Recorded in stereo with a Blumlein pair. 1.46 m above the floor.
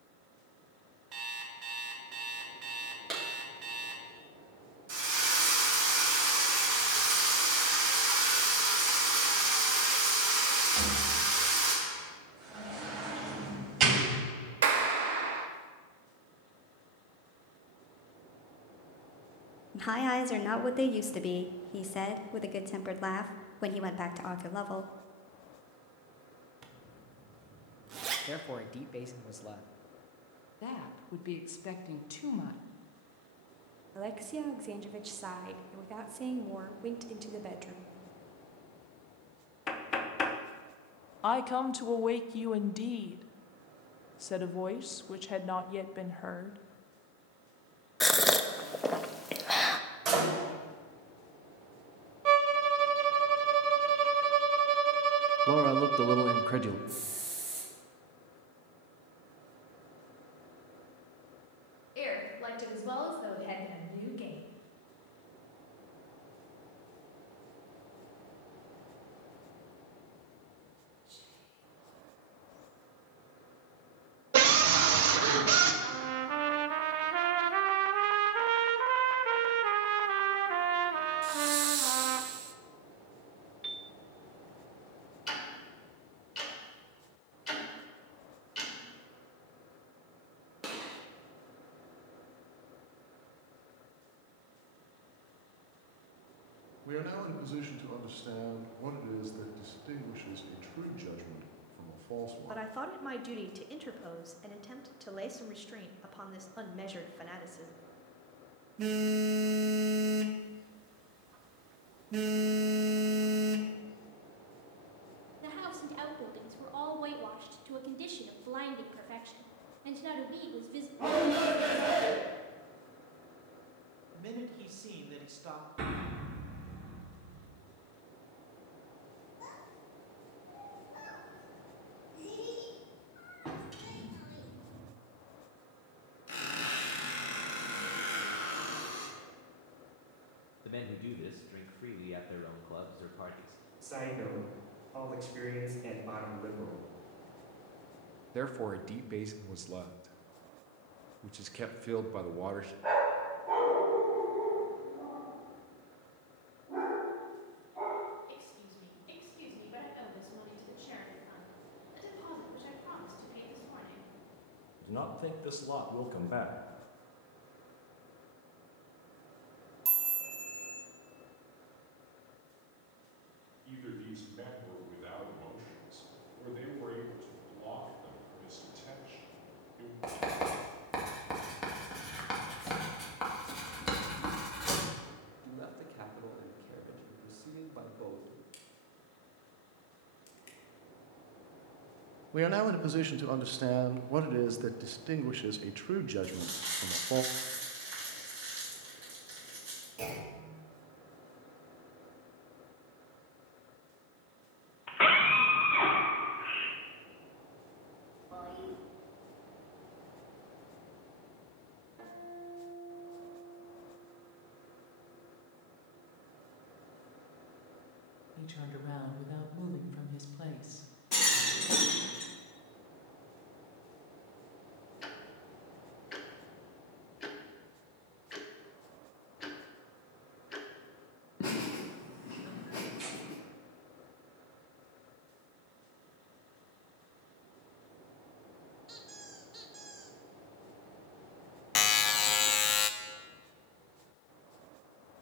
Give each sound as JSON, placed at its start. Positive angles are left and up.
{"t": 1.1, "sound": "an alarm clock", "azimuth_deg": -35, "distance_m": 1.7}
{"t": 3.1, "sound": "a clap", "azimuth_deg": -5, "distance_m": 3.5}
{"t": 4.9, "sound": "a drill", "azimuth_deg": -55, "distance_m": 3.0}
{"t": 10.8, "sound": "a rattle", "azimuth_deg": -35, "distance_m": 4.0}
{"t": 14.6, "sound": "a clap", "azimuth_deg": -60, "distance_m": 1.1}
{"t": 19.7, "sound": "a woman speaking", "azimuth_deg": 20, "distance_m": 0.7}
{"t": 26.6, "sound": "a zipper", "azimuth_deg": -30, "distance_m": 1.1}
{"t": 28.3, "sound": "a man speaking", "azimuth_deg": 10, "distance_m": 0.8}
{"t": 30.6, "sound": "a woman speaking", "azimuth_deg": 50, "distance_m": 0.8}
{"t": 34.0, "sound": "a woman speaking", "azimuth_deg": -25, "distance_m": 1.0}
{"t": 39.7, "sound": "knocking", "azimuth_deg": 20, "distance_m": 0.8}
{"t": 41.2, "sound": "a woman speaking", "azimuth_deg": 25, "distance_m": 0.6}
{"t": 48.0, "sound": "a gasp", "azimuth_deg": 5, "distance_m": 0.6}
{"t": 50.0, "sound": "a door slam", "azimuth_deg": -30, "distance_m": 4.0}
{"t": 52.2, "sound": "a violin", "azimuth_deg": -40, "distance_m": 0.7}
{"t": 55.5, "sound": "a man speaking", "azimuth_deg": -25, "distance_m": 0.6}
{"t": 56.9, "sound": "a hiss", "azimuth_deg": -10, "distance_m": 3.0}
{"t": 62.0, "sound": "a woman speaking", "azimuth_deg": 35, "distance_m": 2.5}
{"t": 71.0, "sound": "whispering", "azimuth_deg": -50, "distance_m": 3.0}
{"t": 74.3, "sound": "a scream", "azimuth_deg": -55, "distance_m": 0.9}
{"t": 75.8, "sound": "a trumpet", "azimuth_deg": -45, "distance_m": 0.5}
{"t": 81.2, "sound": "a hiss", "azimuth_deg": -40, "distance_m": 0.6}
{"t": 83.6, "sound": "a piano", "azimuth_deg": -15, "distance_m": 0.6}
{"t": 85.3, "sound": "ticking", "azimuth_deg": 15, "distance_m": 2.5}
{"t": 90.6, "sound": "a gunshot", "azimuth_deg": 0, "distance_m": 2.5}
{"t": 96.8, "sound": "a man speaking", "azimuth_deg": -55, "distance_m": 1.0}
{"t": 102.5, "sound": "a woman speaking", "azimuth_deg": 0, "distance_m": 0.9}
{"t": 108.8, "sound": "a phone buzzing", "azimuth_deg": -30, "distance_m": 0.7}
{"t": 115.4, "sound": "a woman speaking", "azimuth_deg": -60, "distance_m": 0.9}
{"t": 121.0, "sound": "a shout", "azimuth_deg": -25, "distance_m": 2.5}
{"t": 124.1, "sound": "a man speaking", "azimuth_deg": -50, "distance_m": 1.3}
{"t": 125.8, "sound": "an explosion", "azimuth_deg": -45, "distance_m": 4.0}
{"t": 129.4, "sound": "a child speaking", "azimuth_deg": 50, "distance_m": 3.0}
{"t": 133.4, "sound": "a drawer", "azimuth_deg": -10, "distance_m": 3.5}
{"t": 136.3, "sound": "a squeak", "azimuth_deg": 55, "distance_m": 1.9}
{"t": 140.7, "sound": "a man speaking", "azimuth_deg": 65, "distance_m": 0.5}
{"t": 143.8, "sound": "a man speaking", "azimuth_deg": -15, "distance_m": 4.0}
{"t": 148.3, "sound": "a man speaking", "azimuth_deg": -30, "distance_m": 0.8}
{"t": 152.8, "sound": "a dog barking", "azimuth_deg": -5, "distance_m": 4.5}
{"t": 158.3, "sound": "a woman speaking", "azimuth_deg": 55, "distance_m": 2.5}
{"t": 164.8, "sound": "a man speaking", "azimuth_deg": 65, "distance_m": 0.8}
{"t": 169.8, "sound": "a chime", "azimuth_deg": -25, "distance_m": 3.0}
{"t": 173.7, "sound": "a man speaking", "azimuth_deg": -50, "distance_m": 4.0}
{"t": 180.0, "sound": "writing", "azimuth_deg": 5, "distance_m": 2.5}
{"t": 185.4, "sound": "a man speaking", "azimuth_deg": -60, "distance_m": 1.1}
{"t": 188.5, "sound": "a crack", "azimuth_deg": 50, "distance_m": 1.5}
{"t": 192.3, "sound": "a man speaking", "azimuth_deg": -50, "distance_m": 0.5}
{"t": 196.2, "sound": "crumpling", "azimuth_deg": -65, "distance_m": 4.0}
{"t": 200.0, "sound": "a clunk", "azimuth_deg": -35, "distance_m": 3.5}
{"t": 204.9, "sound": "a scream", "azimuth_deg": 20, "distance_m": 2.5}
{"t": 208.3, "sound": "a toilet flushing", "azimuth_deg": 0, "distance_m": 1.9}
{"t": 212.0, "sound": "a guitar", "azimuth_deg": -40, "distance_m": 4.0}
{"t": 218.4, "sound": "a woman speaking", "azimuth_deg": 50, "distance_m": 1.4}
{"t": 221.1, "sound": "a rattle", "azimuth_deg": 35, "distance_m": 3.0}
{"t": 225.0, "sound": "ticking", "azimuth_deg": 15, "distance_m": 1.3}
{"t": 231.4, "sound": "laughter", "azimuth_deg": 40, "distance_m": 1.1}
{"t": 233.0, "sound": "tearing paper", "azimuth_deg": -20, "distance_m": 3.0}
{"t": 238.9, "sound": "a squeak", "azimuth_deg": -10, "distance_m": 1.1}
{"t": 241.8, "sound": "a buzzer", "azimuth_deg": 30, "distance_m": 0.5}